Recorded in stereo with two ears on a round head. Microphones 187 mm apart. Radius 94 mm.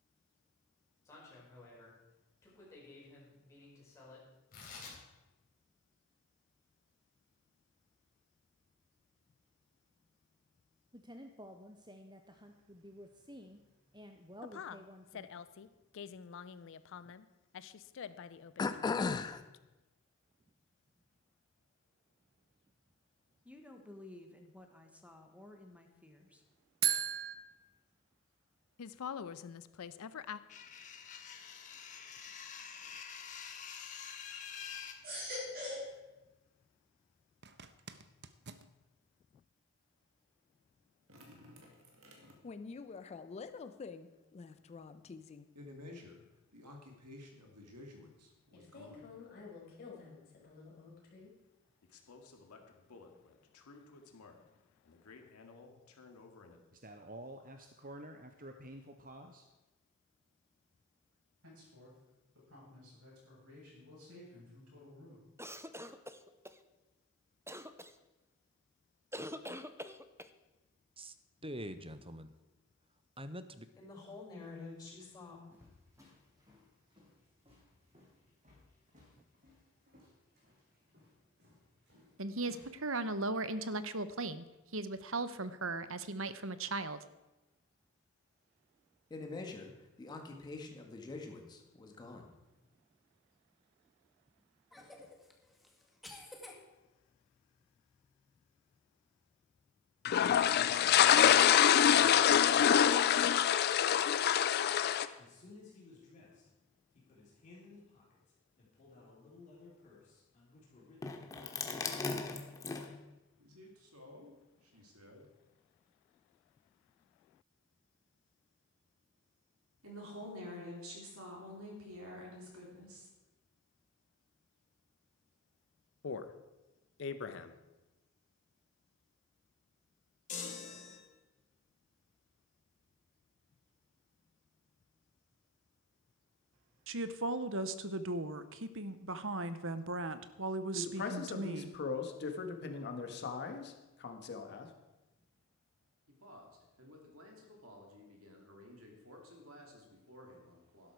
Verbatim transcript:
Sancho, however, took what they gave him, meaning to sell it. Lieutenant Baldwin saying that the hunt would be worth seeing and well repay one, said Elsie, gazing longingly upon them as she stood by the open window. You don't believe in what I saw or in my fears. His followers in this place ever act... When you were a little thing, laughed Rob, teasing. In a measure, the occupation of the Jesuits was If they common. come, I will kill them, said the little oak tree. Explosive electric bullet went true to its mark, and the great animal turned over in it. Is that all? Asked the coroner after a painful pause. Henceforth, the promptness of expropriation will save him from total ruin. Stay, gentlemen. I meant to... In the whole narrative, she saw... Then he has put her on a lower intellectual plane. He is withheld from her as he might from a child. In a measure, the occupation of the Jesuits was gone. In the whole narrative, she saw only Pierre and his goodness. Four. Abraham. She had followed us to the door, keeping behind Van Brandt while he was the speaking to me. The presence of these pearls differ depending on their size? Commensale asked. He paused, and with a glance of apology began arranging forks and glasses before him on the cloth.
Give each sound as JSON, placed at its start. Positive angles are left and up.
{"t": 1.1, "sound": "a man speaking", "side_deg": 15, "distance_m": 6.0}
{"t": 4.5, "sound": "tearing paper", "side_deg": 45, "distance_m": 4.5}
{"t": 10.9, "sound": "a woman speaking", "side_deg": -20, "distance_m": 0.6}
{"t": 14.4, "sound": "a woman speaking", "side_deg": 65, "distance_m": 0.7}
{"t": 18.6, "sound": "throat clearing", "side_deg": 20, "distance_m": 0.6}
{"t": 23.4, "sound": "a woman speaking", "side_deg": -5, "distance_m": 1.5}
{"t": 26.8, "sound": "a buzzer", "side_deg": -50, "distance_m": 1.0}
{"t": 28.8, "sound": "a woman speaking", "side_deg": 75, "distance_m": 0.7}
{"t": 30.5, "sound": "cutlery clinking", "side_deg": 35, "distance_m": 1.4}
{"t": 35.0, "sound": "a baby crying", "side_deg": -45, "distance_m": 7.0}
{"t": 37.4, "sound": "a zipper", "side_deg": -55, "distance_m": 0.7}
{"t": 41.1, "sound": "dripping", "side_deg": -70, "distance_m": 2.0}
{"t": 42.4, "sound": "a woman speaking", "side_deg": 30, "distance_m": 0.8}
{"t": 45.5, "sound": "a man speaking", "side_deg": -85, "distance_m": 2.5}
{"t": 48.5, "sound": "a woman speaking", "side_deg": 45, "distance_m": 5.5}
{"t": 51.8, "sound": "a man speaking", "side_deg": 80, "distance_m": 2.0}
{"t": 56.7, "sound": "a man speaking", "side_deg": -40, "distance_m": 0.7}
{"t": 61.4, "sound": "a man speaking", "side_deg": -85, "distance_m": 8.0}
{"t": 65.4, "sound": "a cough", "side_deg": -15, "distance_m": 0.7}
{"t": 71.0, "sound": "a man speaking", "side_deg": -25, "distance_m": 0.6}
{"t": 73.8, "sound": "a woman speaking", "side_deg": 20, "distance_m": 6.0}
{"t": 75.5, "sound": "footsteps", "side_deg": -10, "distance_m": 4.0}
{"t": 82.2, "sound": "a woman speaking", "side_deg": -65, "distance_m": 0.6}
{"t": 89.1, "sound": "a man speaking", "side_deg": 20, "distance_m": 1.8}
{"t": 94.7, "sound": "a cough", "side_deg": 0, "distance_m": 2.0}
{"t": 100.0, "sound": "a toilet flushing", "side_deg": 50, "distance_m": 0.6}
{"t": 105.2, "sound": "a man speaking", "side_deg": 35, "distance_m": 4.0}
{"t": 111.0, "sound": "dripping", "side_deg": 15, "distance_m": 1.4}
{"t": 113.4, "sound": "a man speaking", "side_deg": -75, "distance_m": 2.5}
{"t": 119.8, "sound": "a woman speaking", "side_deg": -75, "distance_m": 4.0}
{"t": 126.0, "sound": "a man speaking", "side_deg": 60, "distance_m": 1.0}
{"t": 130.3, "sound": "a chime", "side_deg": 40, "distance_m": 3.0}
{"t": 136.9, "sound": "a woman speaking", "side_deg": -65, "distance_m": 0.7}
{"t": 140.7, "sound": "a man speaking", "side_deg": 55, "distance_m": 1.6}
{"t": 146.1, "sound": "a man speaking", "side_deg": -75, "distance_m": 3.0}